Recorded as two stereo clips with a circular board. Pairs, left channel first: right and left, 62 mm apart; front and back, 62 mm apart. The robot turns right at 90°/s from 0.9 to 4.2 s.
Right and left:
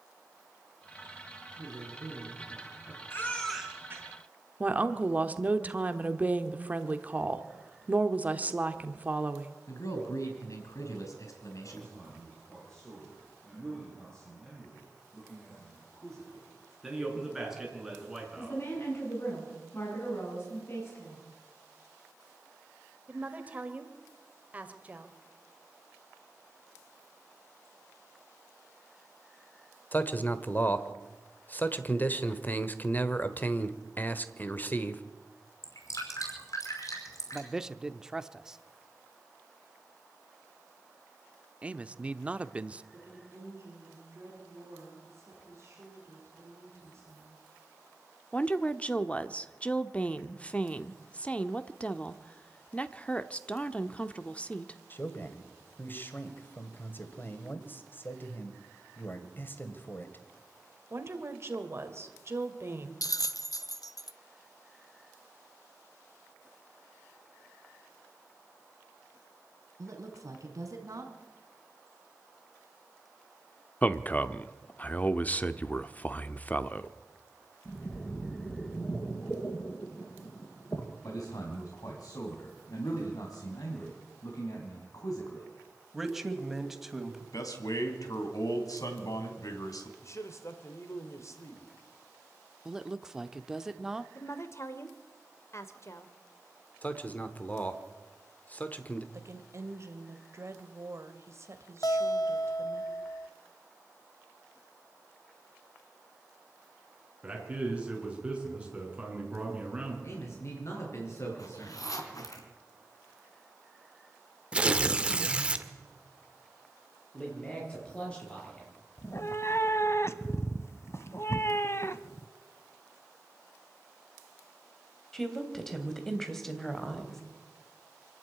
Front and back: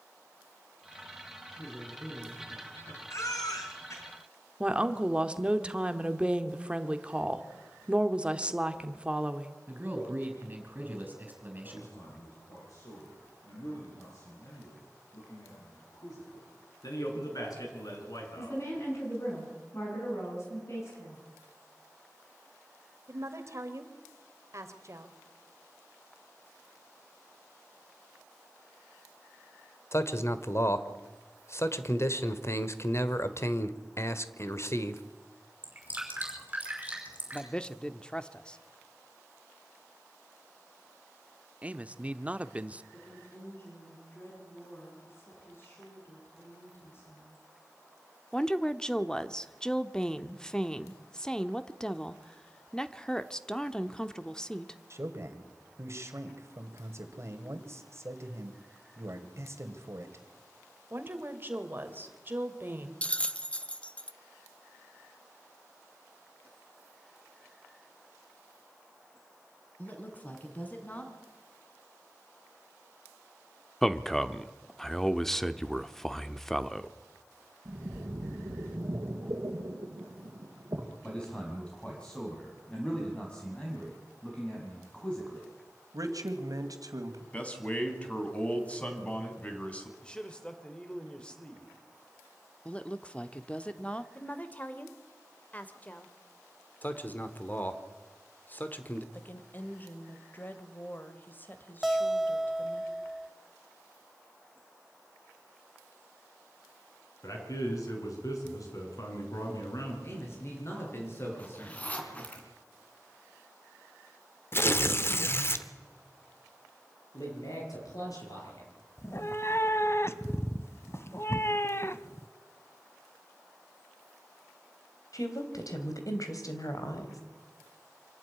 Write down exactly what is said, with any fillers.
My uncle lost no time in obeying the friendly call, nor was I slack in following. The girl breathed an incredulous exclamation. Then he opened the basket and let his wife out. As the man entered the room, Margaret arose and faced him. Did Mother tell you? Asked Joe. Such is not the law. Such a condition of things can never obtain, ask, and receive. That bishop didn't trust us. Amos need not have been... Wonder where Jill was. Jill Bain, Fane, sane, what the devil. Neck hurts, darned uncomfortable seat. Shogun, who shrank from concert playing, once said to him, "You are destined for it." Wonder where Jill was. Jill Bain. It looks like it, does it not? Come, come. I always said you were a fine fellow. By this time I was quite sober, and really did not seem angry, looking at me quizzically. Richard meant to... Bess waved her old sunbonnet vigorously. You should have stuck the needle in your sleeve. Well, it looks like it, does it not? Did Mother tell you? Asked Joe. Such is not the law. Such a condition... Like an engine of dread war, he set his shoulder to the metal. Fact is, it was business that finally brought me around. Amos need not have been so concerned. Lead Mag to plunge by him. She looked at him with interest in her eyes.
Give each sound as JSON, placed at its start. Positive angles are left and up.
{"t": 1.6, "sound": "a man speaking", "azimuth_deg": 70, "distance_m": 5.5}
{"t": 3.1, "sound": "a baby crying", "azimuth_deg": -40, "distance_m": 4.5}
{"t": 4.6, "sound": "a woman speaking", "azimuth_deg": 125, "distance_m": 1.2}
{"t": 9.7, "sound": "a man speaking", "azimuth_deg": -120, "distance_m": 5.5}
{"t": 11.6, "sound": "a man speaking", "azimuth_deg": -10, "distance_m": 9.0}
{"t": 16.8, "sound": "a man speaking", "azimuth_deg": 5, "distance_m": 5.5}
{"t": 18.4, "sound": "a woman speaking", "azimuth_deg": -40, "distance_m": 6.0}
{"t": 23.1, "sound": "a woman speaking", "azimuth_deg": 155, "distance_m": 2.0}
{"t": 29.9, "sound": "a man speaking", "azimuth_deg": -30, "distance_m": 1.3}
{"t": 35.6, "sound": "dripping", "azimuth_deg": -115, "distance_m": 5.5}
{"t": 37.3, "sound": "a man speaking", "azimuth_deg": 30, "distance_m": 0.8}
{"t": 41.6, "sound": "a man speaking", "azimuth_deg": 135, "distance_m": 0.7}
{"t": 42.9, "sound": "a woman speaking", "azimuth_deg": 45, "distance_m": 5.5}
{"t": 48.3, "sound": "a woman speaking", "azimuth_deg": -60, "distance_m": 0.8}
{"t": 54.9, "sound": "a man speaking", "azimuth_deg": -145, "distance_m": 2.5}
{"t": 60.9, "sound": "a woman speaking", "azimuth_deg": 130, "distance_m": 2.0}
{"t": 63.0, "sound": "a bell", "azimuth_deg": -70, "distance_m": 0.7}
{"t": 69.8, "sound": "a woman speaking", "azimuth_deg": 65, "distance_m": 4.0}
{"t": 73.8, "sound": "a man speaking", "azimuth_deg": -75, "distance_m": 0.9}
{"t": 77.7, "sound": "a splash", "azimuth_deg": -145, "distance_m": 2.5}
{"t": 81.0, "sound": "a man speaking", "azimuth_deg": -75, "distance_m": 3.5}
{"t": 85.9, "sound": "a man speaking", "azimuth_deg": 175, "distance_m": 2.5}
{"t": 87.3, "sound": "a man speaking", "azimuth_deg": -70, "distance_m": 3.0}
{"t": 90.0, "sound": "a man speaking", "azimuth_deg": -70, "distance_m": 2.0}
{"t": 92.7, "sound": "a woman speaking", "azimuth_deg": 25, "distance_m": 0.9}
{"t": 94.2, "sound": "a woman speaking", "azimuth_deg": -60, "distance_m": 1.6}
{"t": 96.8, "sound": "a man speaking", "azimuth_deg": -40, "distance_m": 1.6}
{"t": 99.1, "sound": "a woman speaking", "azimuth_deg": 55, "distance_m": 2.0}
{"t": 101.8, "sound": "a guitar", "azimuth_deg": -90, "distance_m": 1.4}
{"t": 107.2, "sound": "a man speaking", "azimuth_deg": 20, "distance_m": 6.5}
{"t": 110.0, "sound": "a man speaking", "azimuth_deg": -50, "distance_m": 8.5}
{"t": 111.4, "sound": "a zipper", "azimuth_deg": -65, "distance_m": 3.5}
{"t": 114.5, "sound": "tearing paper", "azimuth_deg": 25, "distance_m": 1.1}
{"t": 117.1, "sound": "a man speaking", "azimuth_deg": -15, "distance_m": 9.0}
{"t": 119.0, "sound": "a cat meowing", "azimuth_deg": -45, "distance_m": 0.7}
{"t": 125.1, "sound": "a woman speaking", "azimuth_deg": -5, "distance_m": 3.0}